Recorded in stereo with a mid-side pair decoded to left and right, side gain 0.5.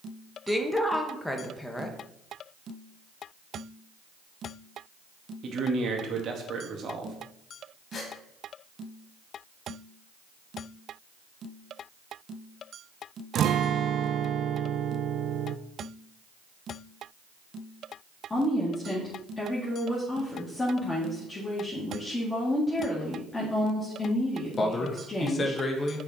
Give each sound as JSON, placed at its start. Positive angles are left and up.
{"t": 0.5, "sound": "a woman speaking", "azimuth_deg": 10, "distance_m": 1.4}
{"t": 5.4, "sound": "a man speaking", "azimuth_deg": -55, "distance_m": 1.8}
{"t": 7.9, "sound": "a gasp", "azimuth_deg": 45, "distance_m": 3.0}
{"t": 13.3, "sound": "a guitar", "azimuth_deg": -60, "distance_m": 0.6}
{"t": 18.3, "sound": "a woman speaking", "azimuth_deg": 20, "distance_m": 2.0}
{"t": 24.6, "sound": "a man speaking", "azimuth_deg": 35, "distance_m": 1.2}